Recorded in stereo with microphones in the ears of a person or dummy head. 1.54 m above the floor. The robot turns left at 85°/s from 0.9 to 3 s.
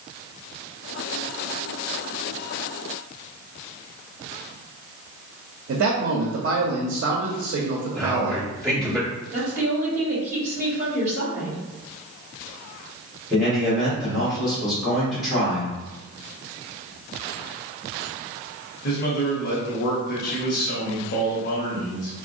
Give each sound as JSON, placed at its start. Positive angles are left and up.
{"t": 5.7, "sound": "a man speaking", "side_deg": -55, "distance_m": 0.6}
{"t": 8.0, "sound": "a man speaking", "side_deg": 0, "distance_m": 1.9}
{"t": 9.3, "sound": "a woman speaking", "side_deg": -15, "distance_m": 1.8}
{"t": 13.3, "sound": "a man speaking", "side_deg": 0, "distance_m": 1.5}
{"t": 18.8, "sound": "a man speaking", "side_deg": 50, "distance_m": 0.8}